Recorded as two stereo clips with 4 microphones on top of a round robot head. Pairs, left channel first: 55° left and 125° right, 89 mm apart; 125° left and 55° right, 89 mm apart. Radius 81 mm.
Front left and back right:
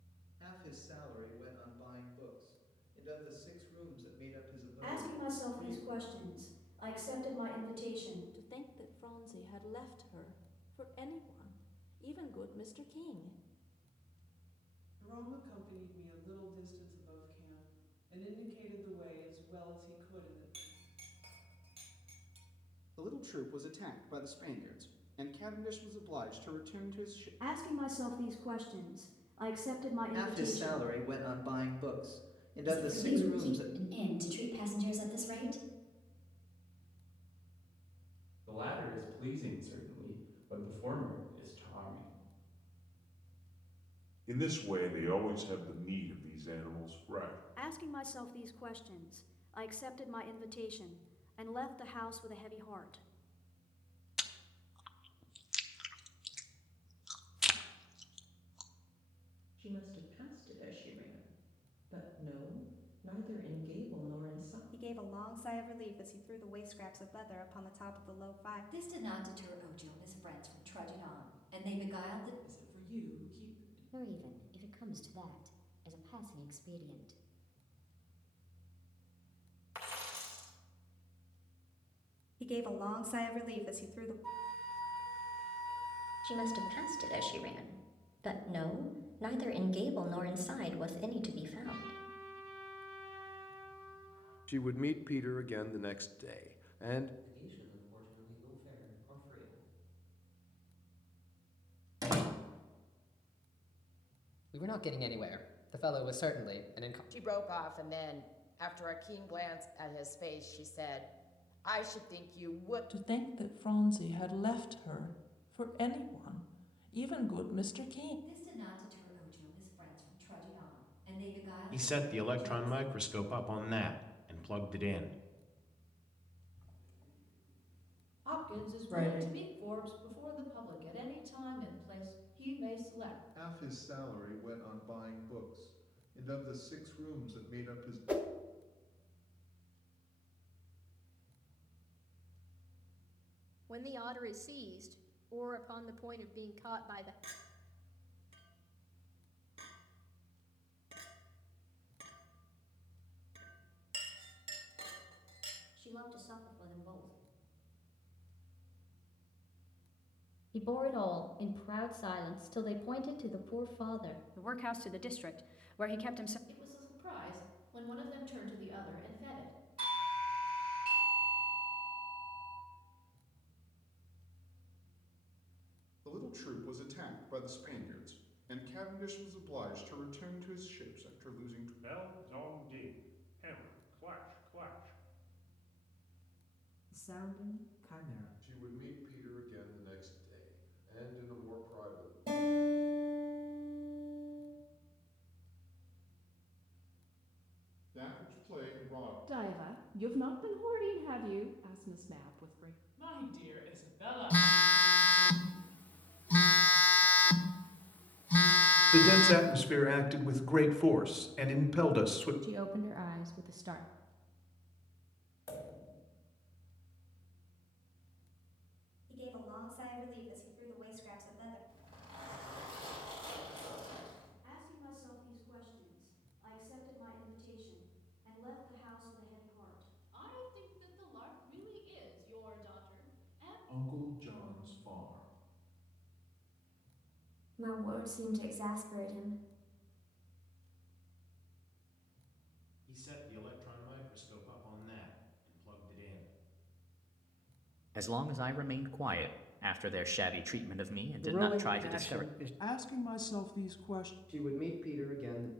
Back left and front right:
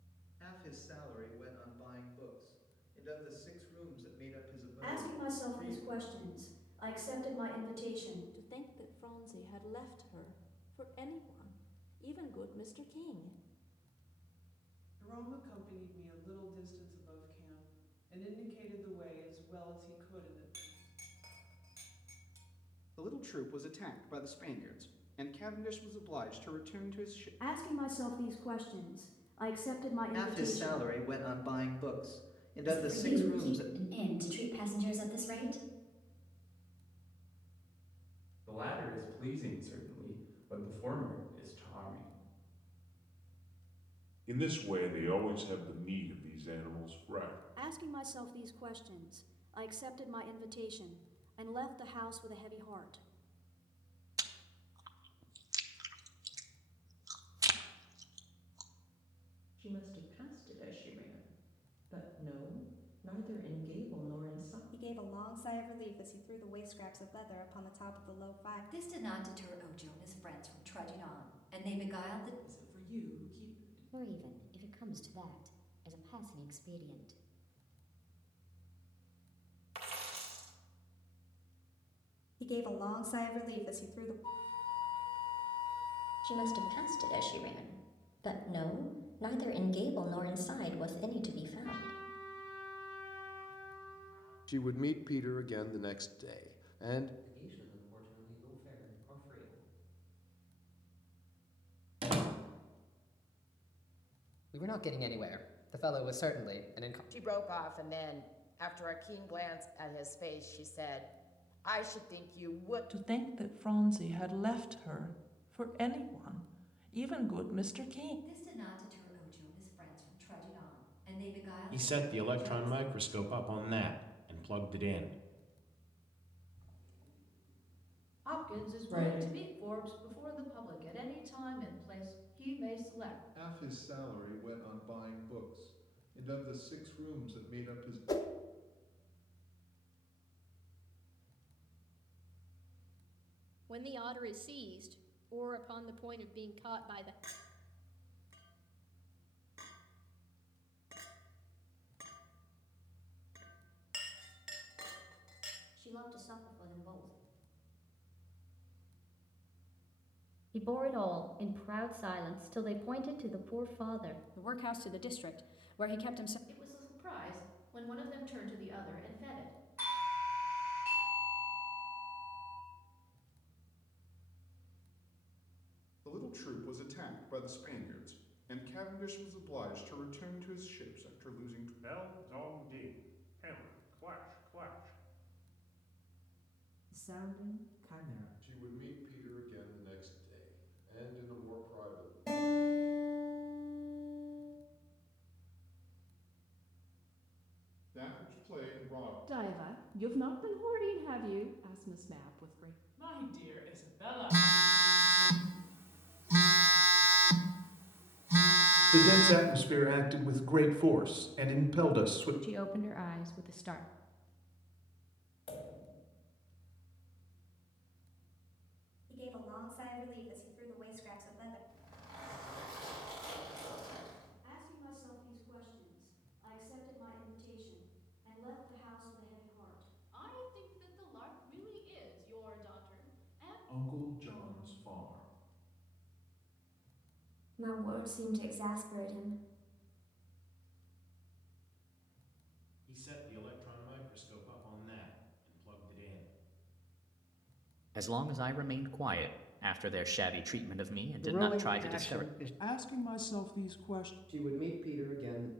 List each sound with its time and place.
0.4 s a man speaking: 155° right, 3.5 m; by 5.8 s 140° right, 7 m
4.8 s a woman speaking: 110° right, 3.5 m
8.3 s a woman speaking: 100° left, 0.7 m
15.0 s a woman speaking: 140° right, 5.5 m
20.5 s a clink: 115° right, 1.7 m
23.0 s a man speaking: 160° right, 1.3 m
27.4 s a woman speaking: 165° right, 1.0 m
30.1 s a man speaking: 155° right, 1.8 m
32.7 s a woman speaking: 130° right, 4.5 m
38.5 s a man speaking: 120° right, 5 m
44.3 s a man speaking: 75° right, 1.7 m
47.6 s a woman speaking: 20° right, 0.6 m
54.2 s chewing: 40° right, 0.7 m
59.6 s a woman speaking: 120° right, 1.5 m
64.7 s a woman speaking: 130° left, 0.7 m
68.7 s a woman speaking: 145° right, 2.5 m
72.4 s a woman speaking: 115° right, 4 m
73.9 s a woman speaking: 90° right, 1.2 m
79.8 s a dropped coin: 55° right, 1.9 m
82.4 s a woman speaking: 160° left, 1.1 m
84.2 s a flute: 140° left, 1.1 m
86.2 s a woman speaking: 160° left, 1.4 m
91.6 s a trumpet: 145° right, 3.5 m
94.5 s a man speaking: 115° left, 0.6 m
97.2 s a man speaking: 130° right, 5 m
102.0 s a door slam: 70° right, 1.2 m
104.5 s a man speaking: 85° left, 0.8 m
107.1 s a woman speaking: 85° left, 0.8 m
112.9 s a woman speaking: 25° left, 0.6 m
118.2 s a woman speaking: 145° right, 4.5 m
121.7 s a man speaking: 40° right, 0.9 m
126.6 s writing: 55° right, 2.5 m
128.2 s a woman speaking: 135° right, 2.5 m
133.3 s a man speaking: 75° right, 1.5 m
138.1 s a whoosh: 165° left, 0.9 m
143.7 s a woman speaking: 70° right, 0.5 m
147.2 s a clink: 115° right, 1.3 m
153.9 s a clink: 140° right, 1.0 m
155.8 s a woman speaking: 105° right, 2.5 m
160.5 s a woman speaking: 15° left, 0.6 m
164.4 s a woman speaking: 135° left, 0.6 m
166.5 s a woman speaking: 135° right, 3.5 m
169.8 s a doorbell: 120° right, 2.5 m
176.1 s a man speaking: 175° right, 1.8 m
181.8 s a man speaking: 110° right, 1.9 m
186.9 s a man speaking: 15° right, 1.3 m
188.4 s a man speaking: 75° right, 2.5 m
192.3 s a guitar: 150° right, 4.5 m
197.9 s a man speaking: 120° right, 1.8 m
199.3 s a woman speaking: 90° right, 0.6 m
203.0 s a woman speaking: 110° right, 4 m
204.3 s a phone buzzing: 5° right, 0.6 m
208.9 s a man speaking: 40° right, 1.3 m
212.4 s a woman speaking: 160° right, 0.7 m
215.5 s a pop: 115° left, 1.2 m
219.1 s a woman speaking: 125° right, 5 m
221.7 s a zipper: 105° right, 4 m
224.4 s a woman speaking: 95° right, 3 m
230.1 s a woman speaking: 140° right, 3 m
233.7 s a man speaking: 140° right, 3 m
237.6 s a woman speaking: 85° right, 1.4 m
242.9 s a man speaking: 85° right, 3 m
247.9 s a man speaking: 80° right, 0.6 m
251.2 s a man speaking: 175° right, 0.8 m
252.6 s a woman speaking: 95° left, 0.9 m
254.3 s a man speaking: 45° right, 1.0 m